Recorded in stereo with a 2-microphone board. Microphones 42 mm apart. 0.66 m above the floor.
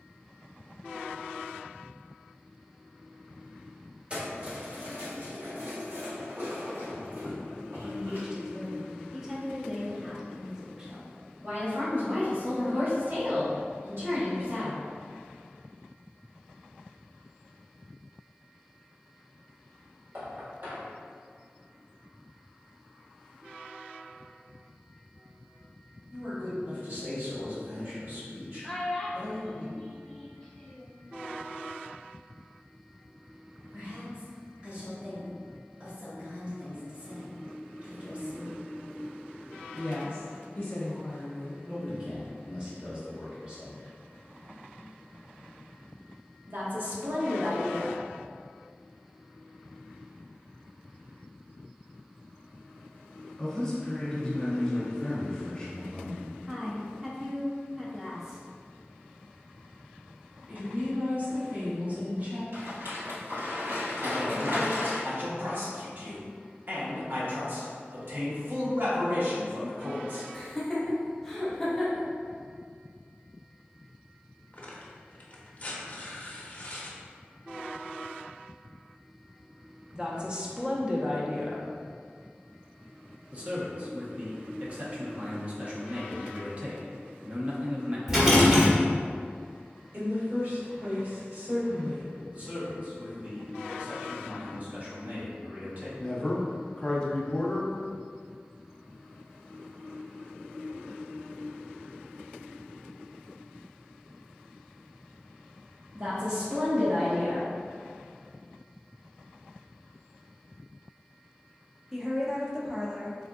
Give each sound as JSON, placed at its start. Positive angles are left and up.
{"t": 4.1, "sound": "keys jangling", "side_deg": -30, "distance_m": 1.1}
{"t": 6.4, "sound": "writing", "side_deg": -60, "distance_m": 2.0}
{"t": 7.8, "sound": "a woman speaking", "side_deg": -15, "distance_m": 0.9}
{"t": 11.4, "sound": "a woman speaking", "side_deg": -65, "distance_m": 2.0}
{"t": 20.1, "sound": "knocking", "side_deg": -60, "distance_m": 1.5}
{"t": 26.1, "sound": "a man speaking", "side_deg": -50, "distance_m": 1.9}
{"t": 28.6, "sound": "a child speaking", "side_deg": 15, "distance_m": 0.7}
{"t": 33.7, "sound": "a woman speaking", "side_deg": -35, "distance_m": 1.5}
{"t": 39.8, "sound": "a woman speaking", "side_deg": 40, "distance_m": 0.7}
{"t": 41.7, "sound": "a man speaking", "side_deg": -20, "distance_m": 1.1}
{"t": 46.5, "sound": "a woman speaking", "side_deg": -50, "distance_m": 0.8}
{"t": 53.4, "sound": "a man speaking", "side_deg": 15, "distance_m": 1.5}
{"t": 56.5, "sound": "a woman speaking", "side_deg": -15, "distance_m": 0.6}
{"t": 60.5, "sound": "a woman speaking", "side_deg": -40, "distance_m": 1.5}
{"t": 62.5, "sound": "a rattle", "side_deg": -60, "distance_m": 2.0}
{"t": 64.0, "sound": "a man speaking", "side_deg": -55, "distance_m": 1.1}
{"t": 70.3, "sound": "laughter", "side_deg": 5, "distance_m": 1.1}
{"t": 74.5, "sound": "tearing paper", "side_deg": 30, "distance_m": 0.6}
{"t": 79.9, "sound": "a woman speaking", "side_deg": -20, "distance_m": 0.7}
{"t": 83.3, "sound": "a man speaking", "side_deg": -30, "distance_m": 0.5}
{"t": 88.1, "sound": "a rattle", "side_deg": -10, "distance_m": 1.1}
{"t": 89.9, "sound": "a woman speaking", "side_deg": -60, "distance_m": 2.0}
{"t": 92.3, "sound": "a man speaking", "side_deg": -35, "distance_m": 1.6}
{"t": 96.0, "sound": "a man speaking", "side_deg": 20, "distance_m": 0.6}
{"t": 106.0, "sound": "a woman speaking", "side_deg": -35, "distance_m": 0.7}
{"t": 111.9, "sound": "a woman speaking", "side_deg": -10, "distance_m": 0.6}